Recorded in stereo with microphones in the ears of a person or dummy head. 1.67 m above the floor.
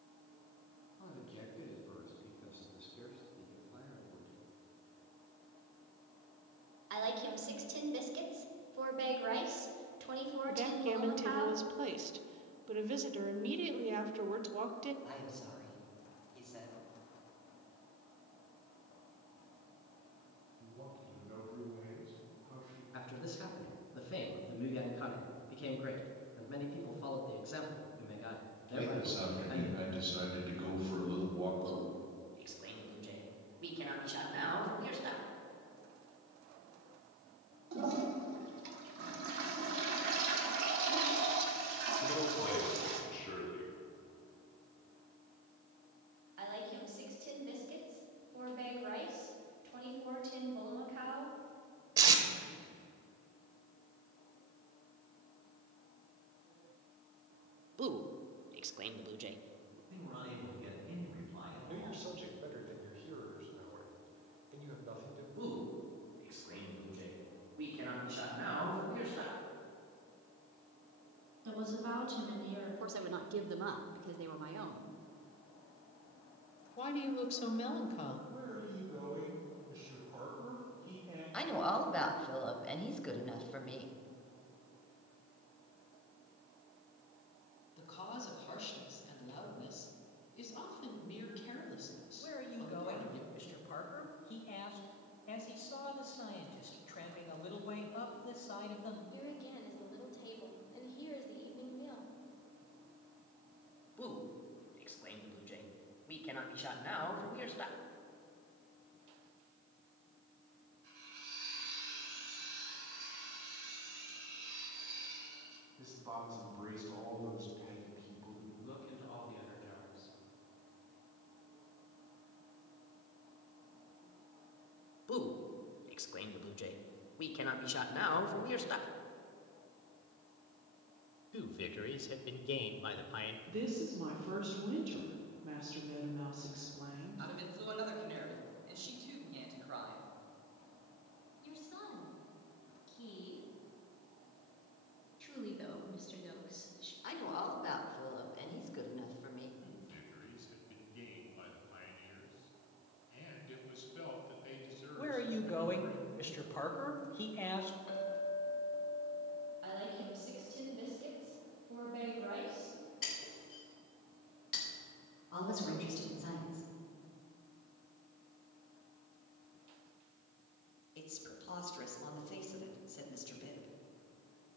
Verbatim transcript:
I've ejected at first because of the scarcity of firewood. I like him six tin biscuits, four bag rice, twenty-four The tin backgammon table was placed, but a visitor immediately afterwards walked in. "I am sorry," he said. What the notary ways? How she... After this happened, the fame of the Mugen Kanen became great, and many people followed the example of Umegaye. Late this afternoon, I decided to go for a little walk. "Oh," explained the Blue Jay. "We cannot be shot now, for we are stuck." Well played, Mister Shirley. I like him six tin biscuits, four bag rice, twenty-four tin Bullamacow. "Boo!" exclaimed the Blue Jay. They were unable to get any reply at all. Know your subject better than your hearers, Nowhere, and you have nothing to... "Boo!" exclaimed the Blue Jay. "We cannot be shot now, for we are stuck." There was about him in the air. Of course, I would not give them up because they were my own. "Why do you look so melancholy?" "Where are you going, Mister Parker? He can't..." "I know all about Philip, and he's good enough for me." The cause of harshness and loudness is often mere carelessness. "Where are you going, Mister Parker?" he asked, as he saw the scientist tramping a little way up the side of the... "Here again is the little table, and here is the evening meal." "Boo!" exclaimed the Blue Jay. "We cannot be shot now, for we are stuck." His thoughts embraced all those petty people who... Look into all the other jars. "Boo!" exclaimed the Blue Jay. "We cannot be shot now, for we are stuck." Two victories had been gained by the pioneer. "This is my first winter," Master Meadowmouse explained. Out of it flew another canary, and she too began to cry. "Your son, Keith?" "Truly, though, Mister Noakes..." "I know all about Philip, and he's good enough for me." Two victories had been gained by the pioneers, and it was felt that they deserved... "Where are you going, Mister Parker?" he asked. "I like him six tin biscuits, four bag rice." All of us were interested in science. "It's preposterous on the face of it," said Mister Bibb.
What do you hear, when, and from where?
1.0 s a man speaking: 40° left (ahead or behind), 2.0 m; by 4.4 s 10° right (ahead or behind), 2.5 m
6.9 s a woman speaking: 75° right (ahead or behind), 1.9 m
10.5 s a woman speaking: 45° right (ahead or behind), 0.9 m
15.0 s a man speaking: centre (ahead or behind), 3 m
20.6 s a man speaking: 65° right (ahead or behind), 2 m
22.9 s a man speaking: 80° left, 2.5 m
28.7 s a man speaking: 20° right (ahead or behind), 2.5 m
31.6 s a man speaking: 70° right (ahead or behind), 3 m
37.7 s a toilet flushing: 55° right (ahead or behind), 1.2 m
42.0 s a man speaking: 70° left (ahead or behind), 2.5 m
46.4 s a woman speaking: 50° right (ahead or behind), 3 m
52.0 s tape being pulled: 25° right (ahead or behind), 1.2 m
57.8 s a man speaking: 45° right (ahead or behind), 0.7 m
59.9 s a man speaking: 70° right (ahead or behind), 3 m
61.7 s a man speaking: 40° right (ahead or behind), 1.7 m
65.3 s a man speaking: 75° right (ahead or behind), 3.5 m
71.5 s a woman speaking: 75° right (ahead or behind), 3.5 m
72.8 s a woman speaking: 75° right (ahead or behind), 0.7 m
76.8 s a woman speaking: 35° left (ahead or behind), 1.2 m
78.3 s a man speaking: 25° right (ahead or behind), 2.5 m
81.3 s a woman speaking: 5° left (ahead or behind), 1.1 m
87.8 s a woman speaking: 40° left (ahead or behind), 2.5 m
92.2 s a man speaking: 45° left (ahead or behind), 1.6 m
99.1 s a woman speaking: 20° left (ahead or behind), 2 m
104.0 s a man speaking: 10° left (ahead or behind), 1.9 m
110.8 s cutlery clinking: 65° right (ahead or behind), 4 m
115.8 s a man speaking: 15° right (ahead or behind), 2.5 m
118.6 s a man speaking: 85° left, 3 m
125.1 s a man speaking: 80° left, 1.1 m
131.3 s a man speaking: 70° left (ahead or behind), 0.8 m
133.5 s a woman speaking: 35° right (ahead or behind), 1.0 m
137.2 s a man speaking: 75° right (ahead or behind), 2 m
141.4 s a woman speaking: 80° left, 4 m
145.2 s a woman speaking: 5° left (ahead or behind), 4 m
147.0 s a woman speaking: 60° left (ahead or behind), 1.5 m
149.6 s a man speaking: 80° left, 2 m
155.0 s a man speaking: 15° left (ahead or behind), 1.3 m
157.9 s a clink: 70° left (ahead or behind), 4 m
159.6 s a woman speaking: 65° right (ahead or behind), 2 m
163.0 s breaking glass: 40° left (ahead or behind), 1.4 m
165.3 s a woman speaking: 75° left (ahead or behind), 4 m
170.9 s a woman speaking: 65° left (ahead or behind), 2 m